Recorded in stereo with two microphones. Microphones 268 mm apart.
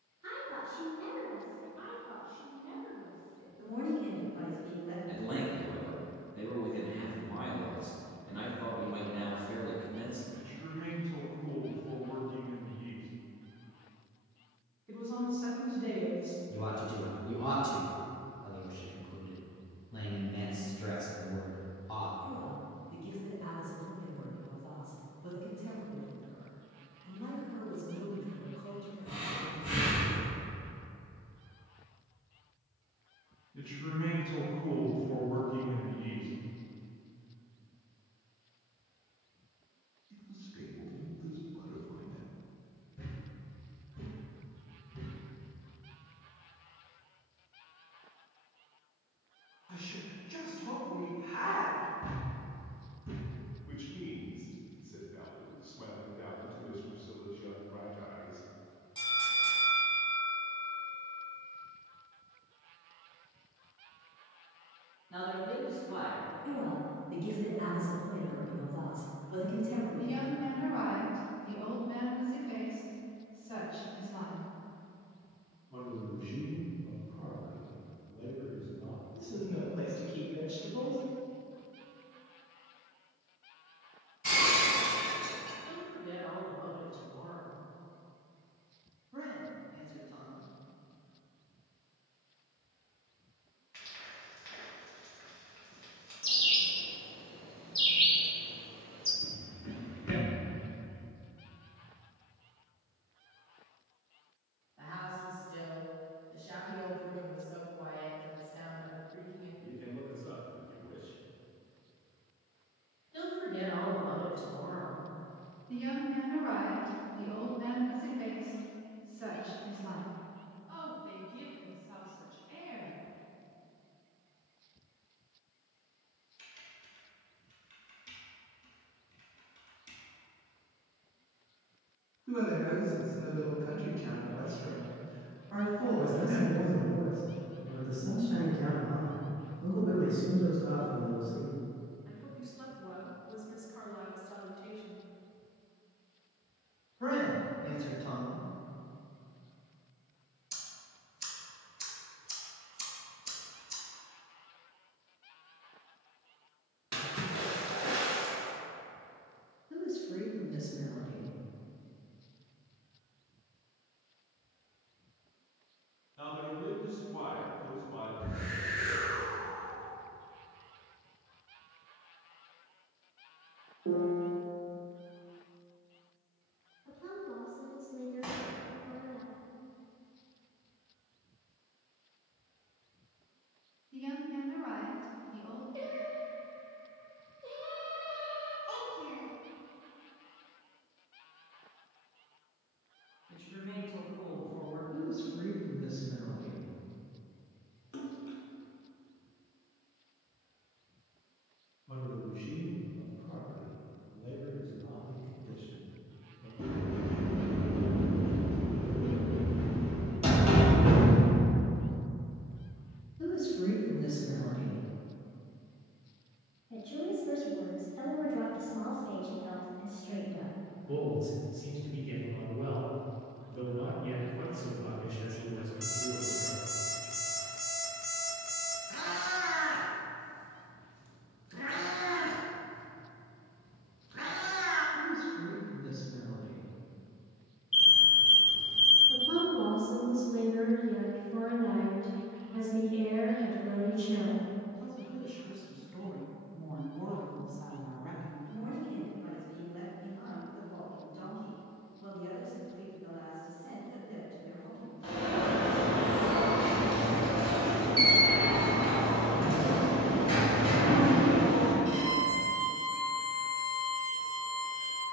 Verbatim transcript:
I thought she never listed. I thought she never listed. The warning identifies being At length, however, they were within half a mile of us, and I thought we might now fairly commence it. Did you remain till cool before working in the heat? It was on the second day of this... You ought to do it. You ought to, Alyosha concluded, laying immense stress on the word ought. Well, the gift that Alice Klingenberg had lost was a contemporary of her, and like her was noted for her culture and her... It should remain till cool before working in the heat. It was stapled in this butterfly net. I should just hope we had. Which means, said Baloo, smiling down into Miss Drusilla's young bright eyes, now there's been disquiet. Well, the gift that Alice Klingenberg had lost was a contemporary. The young man arrived, the old man was effaced. Such is life. Under the regime of poverty, labor is not... This was no place to keep vegetables. Don't forget all about it tomorrow. Bread, answered Tom. The house was still. The shabby old room was so quiet that the sound of the creaking and... You can look us up if you wish. Don't forget all about it tomorrow. The young man arrived. The old man was effaced. Such is life. Oh, they give this house such air. Two other houses in a little country town of Westrup are full of them. Listen, boys and girls, with the sunshine down high, Uncle Billy soon dozed off in the low seat. I hope you slept well, was Miss Carlyle's salutation. Bread, answered Tom. Who is free from this malady? Now there had been disquiet close by the... A plum blossom was lingering upon an apple. The young man arrived. The old... Thank you. It should remain till cool before work. Who is free from this malady? Under the regime of poverty, labor is not a condition, but... Who is free from this malady? At Julia's first words, Eleanor dropped the small spade she held and straightened up. Bowles seems to be getting on well, though not yet quite so buckish as the Westrup boys go. Ah! Ah! Ah! Who is free from this malady? The plum blossoms lingered yet for a night, as the air had grown chill. 'Twas a good wholesome story, more'n oracles, I reckon. The morning ended by its being left behind with a balking donkey, while the others completed the last ascent that led to their halting place.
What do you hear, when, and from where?
0.2 s a woman speaking: 10° right (ahead or behind), 1.9 m
1.8 s a woman speaking: 5° right (ahead or behind), 1.7 m
3.6 s a woman speaking: 30° right (ahead or behind), 1.2 m
5.1 s a man speaking: 5° right (ahead or behind), 1.5 m
10.3 s a man speaking: 10° right (ahead or behind), 1.2 m
14.9 s a woman speaking: 10° left (ahead or behind), 1.1 m
16.5 s a man speaking: 15° left (ahead or behind), 1.1 m
22.2 s a woman speaking: 25° left (ahead or behind), 1.0 m
29.1 s breathing: 5° right (ahead or behind), 1.9 m
33.5 s a man speaking: 20° left (ahead or behind), 1.3 m
40.1 s a man speaking: 10° right (ahead or behind), 1.2 m
43.0 s a thud: 5° left (ahead or behind), 1.6 m
49.7 s a woman speaking: 20° left (ahead or behind), 1.0 m
52.0 s a thud: 10° right (ahead or behind), 0.8 m
53.7 s a man speaking: 5° left (ahead or behind), 1.2 m
59.0 s a bell: 20° left (ahead or behind), 1.6 m
65.1 s a man speaking: 5° right (ahead or behind), 1.7 m
66.5 s a woman speaking: 30° right (ahead or behind), 1.1 m
70.0 s a woman speaking: 20° left (ahead or behind), 1.2 m
75.7 s a man speaking: 20° right (ahead or behind), 1.7 m
79.1 s a woman speaking: 25° right (ahead or behind), 1.4 m
84.2 s breaking glass: 30° left (ahead or behind), 0.9 m
85.6 s a woman speaking: 15° left (ahead or behind), 1.3 m
89.1 s a man speaking: 20° right (ahead or behind), 1.0 m
93.7 s frying: 10° left (ahead or behind), 1.7 m
96.2 s a bird: 20° left (ahead or behind), 0.6 m
99.2 s a drawer: 10° left (ahead or behind), 1.1 m
104.8 s a woman speaking: 10° right (ahead or behind), 1.3 m
109.6 s a man speaking: 20° right (ahead or behind), 1.5 m
113.1 s a woman speaking: 20° left (ahead or behind), 1.1 m
115.7 s a woman speaking: 5° right (ahead or behind), 1.8 m
120.7 s a woman speaking: 15° right (ahead or behind), 1.3 m
126.4 s typing on a keyboard: 30° right (ahead or behind), 0.9 m
132.3 s a woman speaking: 10° right (ahead or behind), 1.6 m
135.9 s a man speaking: 25° right (ahead or behind), 1.8 m
142.1 s a woman speaking: centre (ahead or behind), 1.1 m
147.0 s a man speaking: 20° left (ahead or behind), 1.1 m
150.5 s ticking: 35° right (ahead or behind), 0.9 m
156.9 s a splash: 75° right (ahead or behind), 0.8 m
159.7 s a woman speaking: 30° right (ahead or behind), 1.2 m
166.2 s a man speaking: 25° left (ahead or behind), 1.3 m
168.2 s a whoosh: 5° left (ahead or behind), 1.0 m
173.8 s a piano: 80° right, 0.8 m
176.8 s a woman speaking: 5° right (ahead or behind), 1.8 m
178.2 s a gunshot: 5° right (ahead or behind), 0.6 m
183.9 s a woman speaking: centre (ahead or behind), 1.0 m
185.7 s singing: 15° right (ahead or behind), 0.7 m
188.7 s a child speaking: 20° left (ahead or behind), 0.7 m
193.3 s a man speaking: 20° left (ahead or behind), 1.4 m
194.9 s a woman speaking: 5° right (ahead or behind), 1.8 m
197.9 s a splash: 60° left (ahead or behind), 0.5 m
201.9 s a man speaking: 20° left (ahead or behind), 2.0 m
206.6 s a sliding door: 25° right (ahead or behind), 1.2 m
213.2 s a woman speaking: 15° left (ahead or behind), 1.8 m
216.7 s a woman speaking: 20° left (ahead or behind), 1.4 m
220.9 s a man speaking: 30° right (ahead or behind), 2.0 m
225.8 s an alarm clock: centre (ahead or behind), 0.8 m
228.9 s a cat meowing: 70° right (ahead or behind), 0.6 m
234.9 s a woman speaking: 20° left (ahead or behind), 1.1 m
237.7 s an alarm: 25° left (ahead or behind), 1.0 m
239.1 s a woman speaking: 10° right (ahead or behind), 1.7 m
244.8 s a woman speaking: centre (ahead or behind), 1.1 m
248.4 s a woman speaking: 30° right (ahead or behind), 1.7 m
255.0 s an alarm: 20° left (ahead or behind), 1.0 m
261.9 s a violin: 25° right (ahead or behind), 1.2 m